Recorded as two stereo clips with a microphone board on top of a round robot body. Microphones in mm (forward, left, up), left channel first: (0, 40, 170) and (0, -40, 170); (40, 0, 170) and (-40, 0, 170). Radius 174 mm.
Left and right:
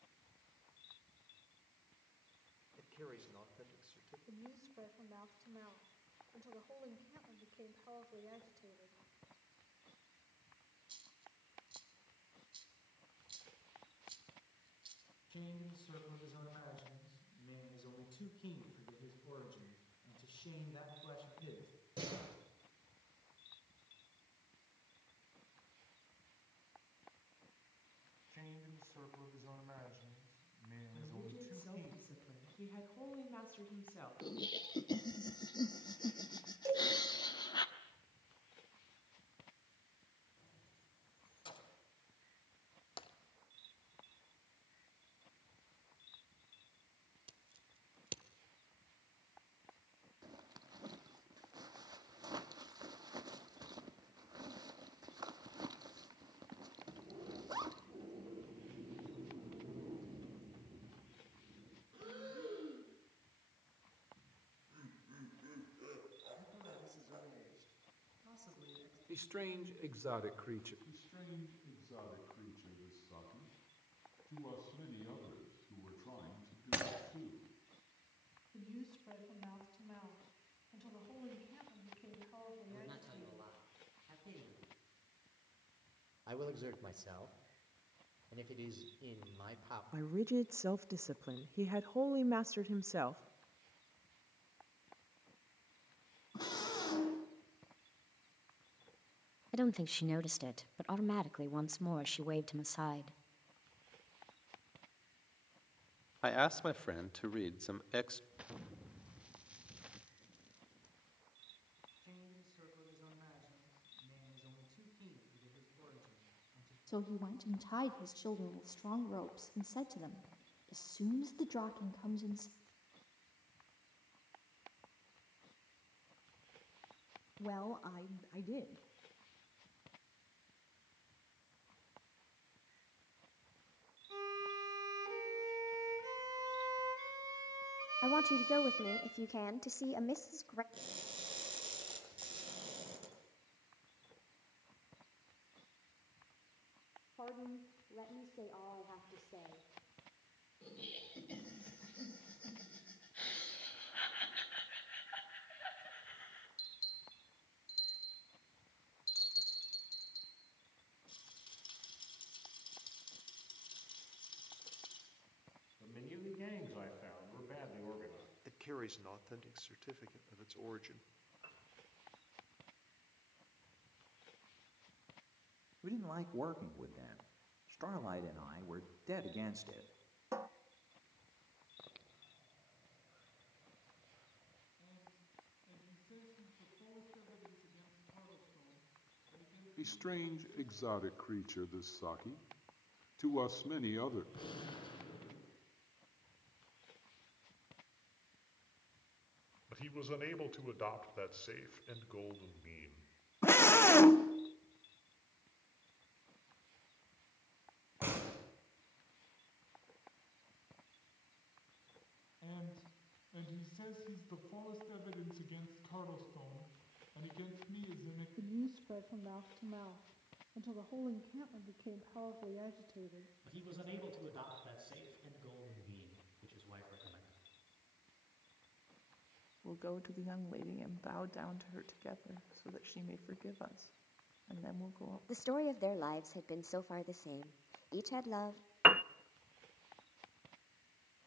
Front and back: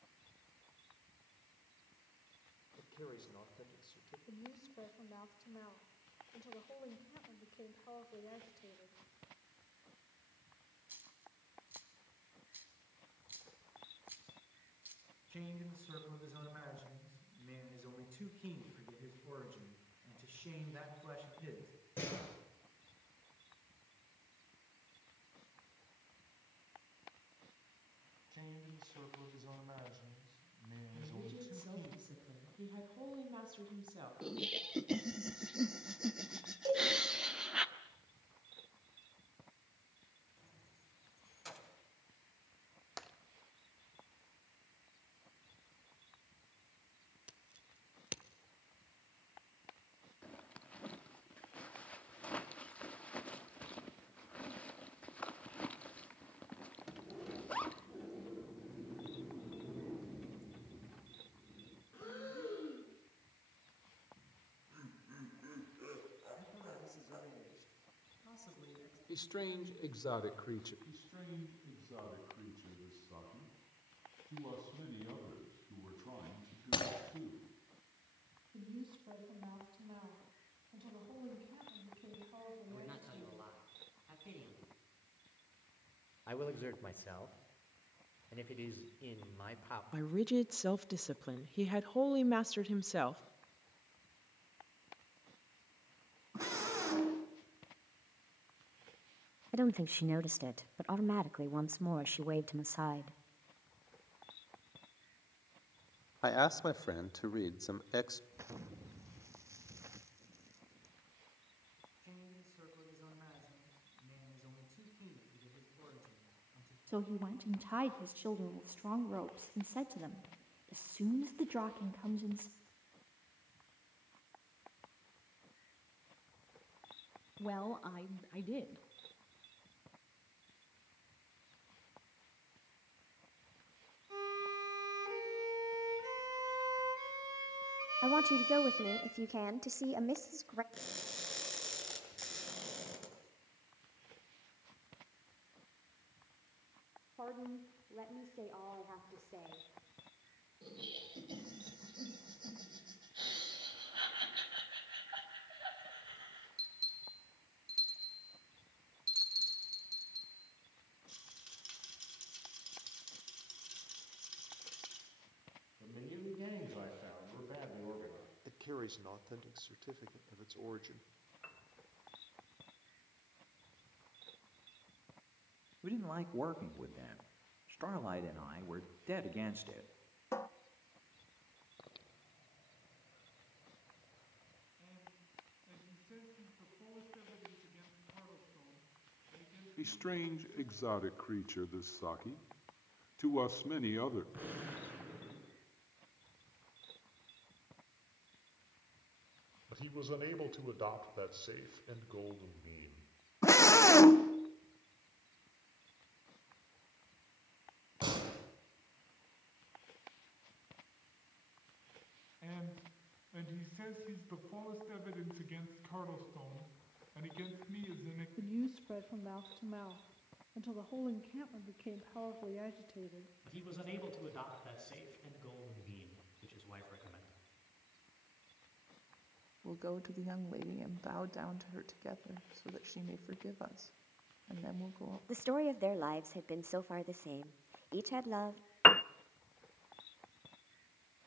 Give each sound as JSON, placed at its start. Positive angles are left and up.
{"t": 2.8, "sound": "a man speaking", "azimuth_deg": -15, "distance_m": 3.0}
{"t": 4.3, "sound": "a woman speaking", "azimuth_deg": -40, "distance_m": 2.5}
{"t": 10.9, "sound": "a dropped coin", "azimuth_deg": -110, "distance_m": 0.8}
{"t": 15.3, "sound": "a man speaking", "azimuth_deg": 115, "distance_m": 8.0}
{"t": 22.0, "sound": "a door slam", "azimuth_deg": -65, "distance_m": 9.0}
{"t": 28.3, "sound": "a man speaking", "azimuth_deg": -150, "distance_m": 4.5}
{"t": 30.9, "sound": "a woman speaking", "azimuth_deg": 160, "distance_m": 5.5}
{"t": 34.2, "sound": "laughter", "azimuth_deg": 100, "distance_m": 1.4}
{"t": 36.6, "sound": "a cowbell", "azimuth_deg": -140, "distance_m": 6.0}
{"t": 40.4, "sound": "keys jangling", "azimuth_deg": 90, "distance_m": 3.5}
{"t": 43.0, "sound": "tapping", "azimuth_deg": 90, "distance_m": 0.8}
{"t": 47.3, "sound": "scissors", "azimuth_deg": -105, "distance_m": 0.5}
{"t": 50.2, "sound": "a zipper", "azimuth_deg": -70, "distance_m": 1.2}
{"t": 56.9, "sound": "a sliding door", "azimuth_deg": -90, "distance_m": 1.9}
{"t": 61.9, "sound": "breathing", "azimuth_deg": -65, "distance_m": 6.5}
{"t": 64.2, "sound": "laughter", "azimuth_deg": -120, "distance_m": 7.0}
{"t": 66.4, "sound": "a man speaking", "azimuth_deg": -50, "distance_m": 9.5}
{"t": 69.1, "sound": "a man speaking", "azimuth_deg": -30, "distance_m": 2.5}
{"t": 70.8, "sound": "a man speaking", "azimuth_deg": 140, "distance_m": 5.5}
{"t": 76.7, "sound": "breaking glass", "azimuth_deg": -25, "distance_m": 3.5}
{"t": 78.5, "sound": "a woman speaking", "azimuth_deg": 175, "distance_m": 5.5}
{"t": 82.7, "sound": "a man speaking", "azimuth_deg": -110, "distance_m": 8.5}
{"t": 86.3, "sound": "a man speaking", "azimuth_deg": -65, "distance_m": 3.0}
{"t": 89.9, "sound": "a woman speaking", "azimuth_deg": -95, "distance_m": 0.9}
{"t": 96.3, "sound": "a scream", "azimuth_deg": 130, "distance_m": 7.0}
{"t": 99.5, "sound": "a woman speaking", "azimuth_deg": 175, "distance_m": 0.9}
{"t": 106.2, "sound": "a man speaking", "azimuth_deg": 15, "distance_m": 1.2}
{"t": 108.3, "sound": "an explosion", "azimuth_deg": -160, "distance_m": 1.2}
{"t": 112.0, "sound": "a man speaking", "azimuth_deg": -125, "distance_m": 7.0}
{"t": 116.9, "sound": "a woman speaking", "azimuth_deg": 115, "distance_m": 1.4}
{"t": 127.4, "sound": "a woman speaking", "azimuth_deg": 65, "distance_m": 1.3}
{"t": 134.1, "sound": "a violin", "azimuth_deg": -135, "distance_m": 3.5}
{"t": 138.0, "sound": "a woman speaking", "azimuth_deg": 135, "distance_m": 1.3}
{"t": 140.7, "sound": "crushing", "azimuth_deg": -85, "distance_m": 7.0}
{"t": 147.2, "sound": "a woman speaking", "azimuth_deg": 125, "distance_m": 2.5}
{"t": 150.6, "sound": "laughter", "azimuth_deg": 160, "distance_m": 5.5}
{"t": 156.6, "sound": "a bell", "azimuth_deg": 140, "distance_m": 6.0}
{"t": 161.1, "sound": "a rattle", "azimuth_deg": 100, "distance_m": 7.5}
{"t": 165.8, "sound": "a man speaking", "azimuth_deg": 160, "distance_m": 6.5}
{"t": 168.4, "sound": "a man speaking", "azimuth_deg": -170, "distance_m": 1.5}
{"t": 171.4, "sound": "a piano", "azimuth_deg": -80, "distance_m": 3.0}
{"t": 175.8, "sound": "a man speaking", "azimuth_deg": -125, "distance_m": 1.7}
{"t": 180.3, "sound": "a cupboard door", "azimuth_deg": -45, "distance_m": 1.0}
{"t": 181.8, "sound": "breathing", "azimuth_deg": -15, "distance_m": 2.0}
{"t": 184.8, "sound": "a man speaking", "azimuth_deg": 105, "distance_m": 7.0}
{"t": 189.8, "sound": "a man speaking", "azimuth_deg": 50, "distance_m": 1.6}
{"t": 194.3, "sound": "a gunshot", "azimuth_deg": 110, "distance_m": 5.5}
{"t": 199.7, "sound": "a man speaking", "azimuth_deg": 165, "distance_m": 2.5}
{"t": 203.4, "sound": "a scream", "azimuth_deg": 40, "distance_m": 1.7}
{"t": 208.0, "sound": "a door slam", "azimuth_deg": -155, "distance_m": 4.0}
{"t": 212.4, "sound": "a man speaking", "azimuth_deg": 110, "distance_m": 6.0}
{"t": 218.4, "sound": "a woman speaking", "azimuth_deg": -100, "distance_m": 1.6}
{"t": 223.4, "sound": "a man speaking", "azimuth_deg": -80, "distance_m": 7.0}
{"t": 229.6, "sound": "a woman speaking", "azimuth_deg": 140, "distance_m": 1.5}
{"t": 235.3, "sound": "a woman speaking", "azimuth_deg": 130, "distance_m": 1.0}
{"t": 238.8, "sound": "a piano", "azimuth_deg": -50, "distance_m": 0.7}